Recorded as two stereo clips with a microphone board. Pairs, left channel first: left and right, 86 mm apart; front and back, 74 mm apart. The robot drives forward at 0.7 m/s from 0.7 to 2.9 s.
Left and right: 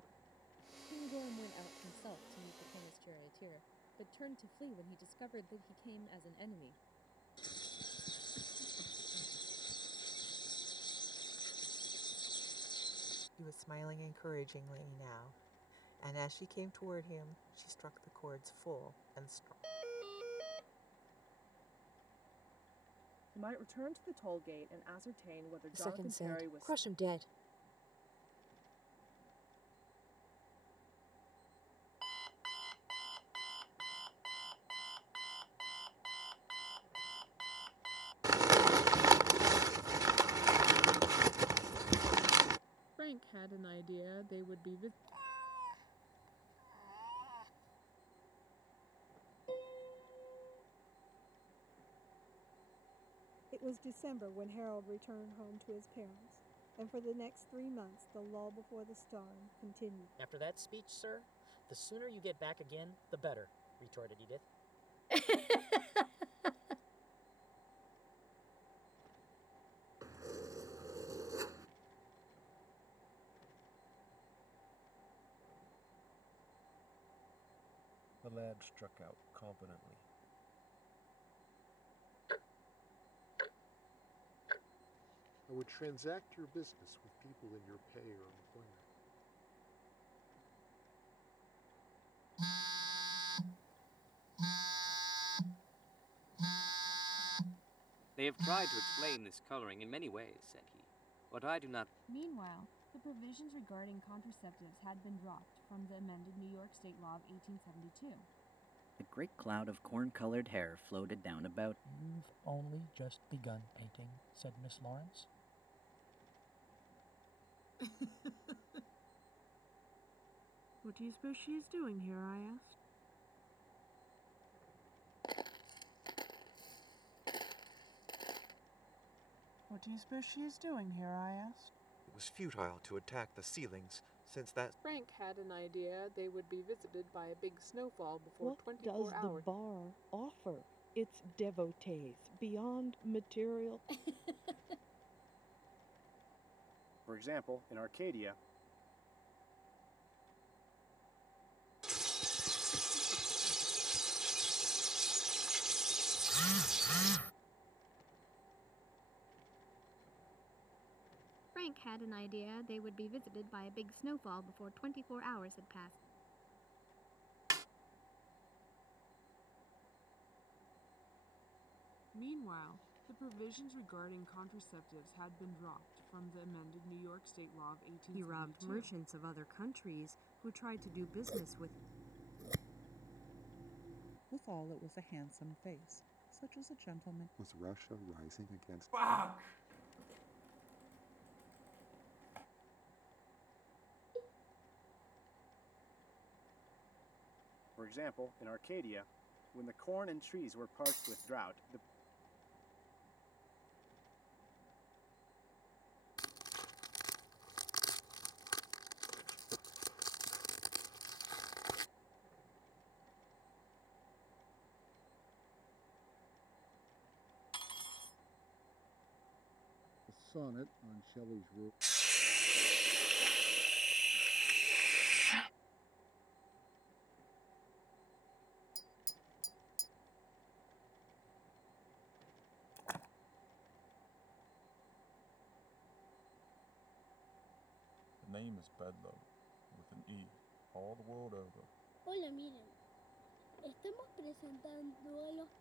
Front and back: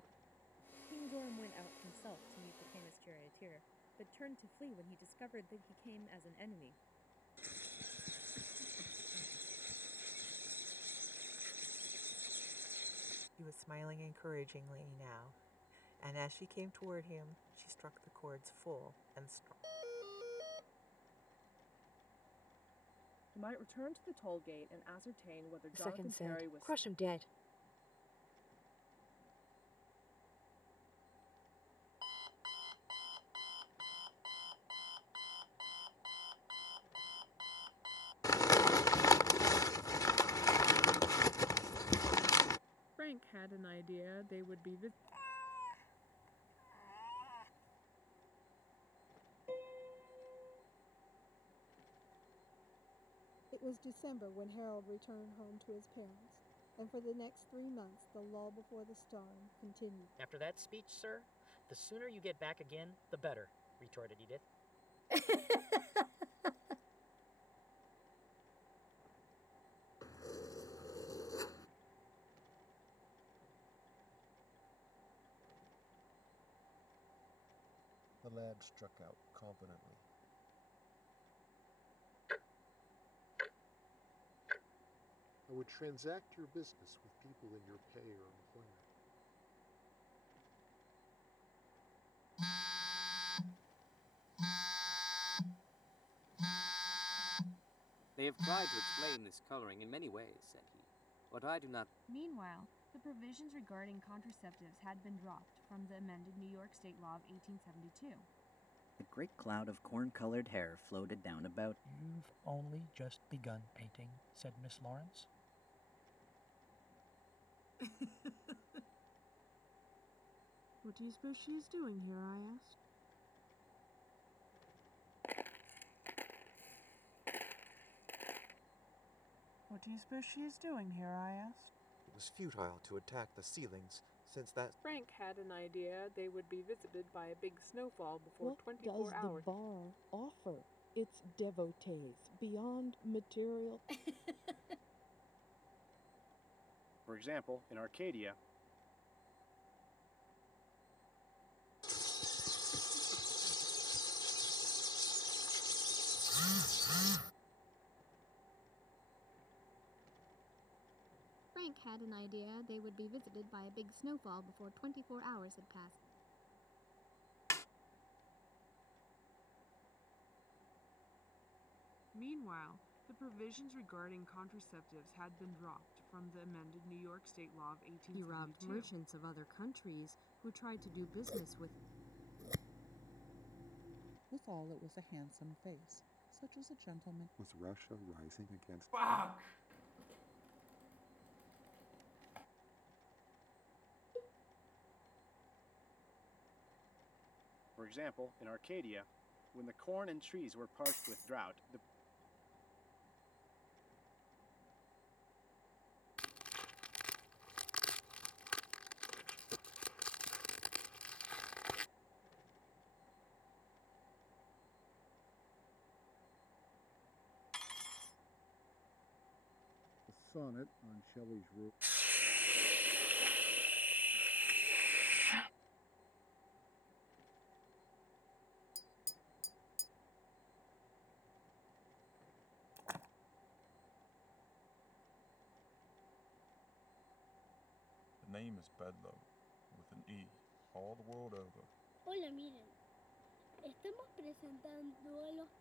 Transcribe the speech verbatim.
King Joram went out himself to meet the king's charioteer, but turned to flee when he discovered that he came as an enemy. He was smiling encouragingly now, and as she came toward him, she struck the chords full and strong. You might return to the toll gate and ascertain whether the Jonathan Terry was... Crush him dead. Frank had an idea they would be vis- It was December when Harold returned home to his parents, and for the next three months the lull before the storm continued. After that speech, sir, the sooner you get back again, the better, retorted Edith. The lad struck out confidently. I would transact your business with people in your pay or employment. They have tried to explain this coloring in many ways, said he, but I do not... Meanwhile, the provisions regarding contraceptives had been dropped from the amended New York State Law of eighteen seventy-two. A great cloud of corn-colored hair floated down about. You've only just begun painting, said Miss Lawrence. What do you suppose she's doing here, I asked. What do you suppose she is doing here, I asked. It was futile to attack the ceilings, since that... Frank had an idea they would be visited by a big snowfall before what twenty-four hours. What does the bar offer? Its devotees, beyond material... For example, in Arcadia... Frank had an idea they would be visited by a big snowfall before twenty-four hours had passed. Meanwhile, the provisions regarding contraceptives had been dropped from the amended New York State Law of eighteen seventy-two. He robbed merchants of other countries who tried to do business with... Withal, it was a handsome face, such as a gentleman. Was Russia rising against... Fuck! For example, in Arcadia, when the corn and trees were parched with drought, the A sonnet on Shelley's roof. The name is Bedlam, with an E, all the world over. Hola, miren. Estamos presentando a los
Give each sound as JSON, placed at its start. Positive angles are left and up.
{"t": 0.9, "sound": "a woman speaking", "azimuth_deg": 55}
{"t": 7.4, "sound": "a bird", "azimuth_deg": 120}
{"t": 13.4, "sound": "a woman speaking", "azimuth_deg": 125}
{"t": 19.6, "sound": "a doorbell", "azimuth_deg": -165}
{"t": 23.4, "sound": "a woman speaking", "azimuth_deg": -50}
{"t": 25.7, "sound": "a woman speaking", "azimuth_deg": -70}
{"t": 32.0, "sound": "an alarm clock", "azimuth_deg": 175}
{"t": 38.2, "sound": "crumpling", "azimuth_deg": -45}
{"t": 43.0, "sound": "a woman speaking", "azimuth_deg": -115}
{"t": 45.0, "sound": "a cat meowing", "azimuth_deg": -60}
{"t": 49.5, "sound": "a piano", "azimuth_deg": 115}
{"t": 53.5, "sound": "a woman speaking", "azimuth_deg": -30}
{"t": 60.2, "sound": "a man speaking", "azimuth_deg": -105}
{"t": 65.1, "sound": "a giggle", "azimuth_deg": 165}
{"t": 70.0, "sound": "keys jangling", "azimuth_deg": -40}
{"t": 78.2, "sound": "a man speaking", "azimuth_deg": -150}
{"t": 82.3, "sound": "ticking", "azimuth_deg": 80}
{"t": 85.5, "sound": "a man speaking", "azimuth_deg": 145}
{"t": 92.4, "sound": "a phone buzzing", "azimuth_deg": -100}
{"t": 98.2, "sound": "a man speaking", "azimuth_deg": 15}
{"t": 102.1, "sound": "a woman speaking", "azimuth_deg": 100}
{"t": 109.0, "sound": "a man speaking", "azimuth_deg": -30}
{"t": 111.8, "sound": "a man speaking", "azimuth_deg": 85}
{"t": 117.8, "sound": "a giggle", "azimuth_deg": 50}
{"t": 120.8, "sound": "a woman speaking", "azimuth_deg": -155}
{"t": 125.2, "sound": "a dropped coin", "azimuth_deg": 65}
{"t": 129.7, "sound": "a woman speaking", "azimuth_deg": -130}
{"t": 132.1, "sound": "a man speaking", "azimuth_deg": 175}
{"t": 134.8, "sound": "a woman speaking", "azimuth_deg": -60}
{"t": 138.4, "sound": "a woman speaking", "azimuth_deg": 15}
{"t": 143.9, "sound": "a giggle", "azimuth_deg": 85}
{"t": 147.1, "sound": "a man speaking", "azimuth_deg": -115}
{"t": 151.8, "sound": "a bird", "azimuth_deg": -5}
{"t": 156.2, "sound": "a phone buzzing", "azimuth_deg": 160}
{"t": 161.6, "sound": "a woman speaking", "azimuth_deg": 165}
{"t": 167.5, "sound": "a snare drum", "azimuth_deg": -45}
{"t": 172.1, "sound": "a woman speaking", "azimuth_deg": 75}
{"t": 178.1, "sound": "a woman speaking", "azimuth_deg": -35}
{"t": 180.8, "sound": "scissors", "azimuth_deg": -140}
{"t": 184.3, "sound": "a woman speaking", "azimuth_deg": 150}
{"t": 187.4, "sound": "a man speaking", "azimuth_deg": -130}
{"t": 188.9, "sound": "a shout", "azimuth_deg": -130}
{"t": 194.2, "sound": "a cowbell", "azimuth_deg": -70}
{"t": 197.8, "sound": "a man speaking", "azimuth_deg": 110}
{"t": 200.8, "sound": "breaking glass", "azimuth_deg": -55}
{"t": 206.2, "sound": "tearing paper", "azimuth_deg": 70}
{"t": 217.5, "sound": "cutlery clinking", "azimuth_deg": 80}
{"t": 220.1, "sound": "a man speaking", "azimuth_deg": -55}
{"t": 221.8, "sound": "a hiss", "azimuth_deg": -170}
{"t": 228.8, "sound": "tapping", "azimuth_deg": 50}
{"t": 232.8, "sound": "a splash", "azimuth_deg": 140}
{"t": 238.2, "sound": "a man speaking", "azimuth_deg": -95}
{"t": 242.1, "sound": "a child speaking", "azimuth_deg": 110}